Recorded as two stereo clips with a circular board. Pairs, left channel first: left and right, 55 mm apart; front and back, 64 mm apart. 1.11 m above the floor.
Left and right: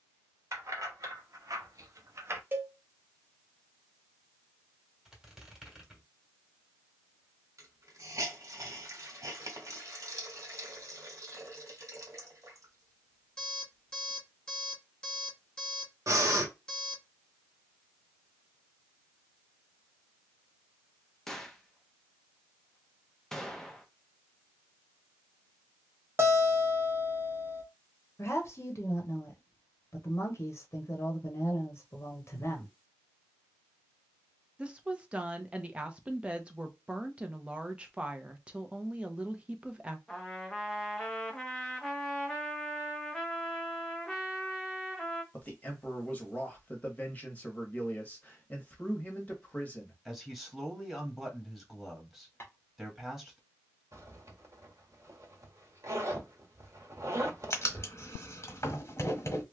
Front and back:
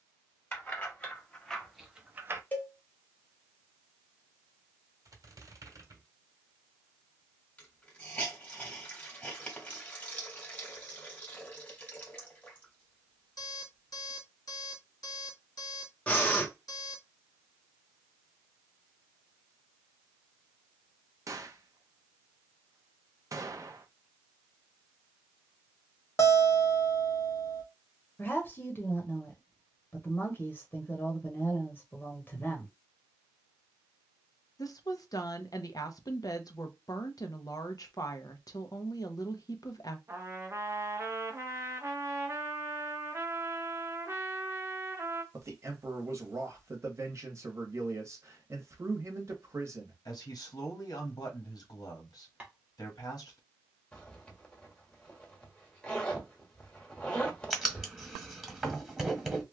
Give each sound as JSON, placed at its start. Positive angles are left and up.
{"t": 0.5, "sound": "keys jangling", "azimuth_deg": -60, "distance_m": 1.5}
{"t": 2.5, "sound": "a cowbell", "azimuth_deg": -50, "distance_m": 0.7}
{"t": 5.0, "sound": "a squeak", "azimuth_deg": -170, "distance_m": 1.4}
{"t": 7.6, "sound": "a hiss", "azimuth_deg": -65, "distance_m": 1.5}
{"t": 13.4, "sound": "an alarm clock", "azimuth_deg": 10, "distance_m": 1.4}
{"t": 16.1, "sound": "breathing", "azimuth_deg": -65, "distance_m": 0.9}
{"t": 21.3, "sound": "a gunshot", "azimuth_deg": 175, "distance_m": 0.6}
{"t": 26.2, "sound": "a guitar", "azimuth_deg": -40, "distance_m": 1.1}
{"t": 28.2, "sound": "a woman speaking", "azimuth_deg": 55, "distance_m": 0.9}
{"t": 34.6, "sound": "a woman speaking", "azimuth_deg": -20, "distance_m": 0.7}
{"t": 40.1, "sound": "a trumpet", "azimuth_deg": 165, "distance_m": 0.8}
{"t": 45.3, "sound": "a man speaking", "azimuth_deg": 150, "distance_m": 1.3}
{"t": 50.0, "sound": "a man speaking", "azimuth_deg": 0, "distance_m": 1.6}
{"t": 52.4, "sound": "tapping", "azimuth_deg": 120, "distance_m": 1.1}
{"t": 53.9, "sound": "a zipper", "azimuth_deg": -70, "distance_m": 1.3}
{"t": 57.5, "sound": "writing", "azimuth_deg": 100, "distance_m": 1.3}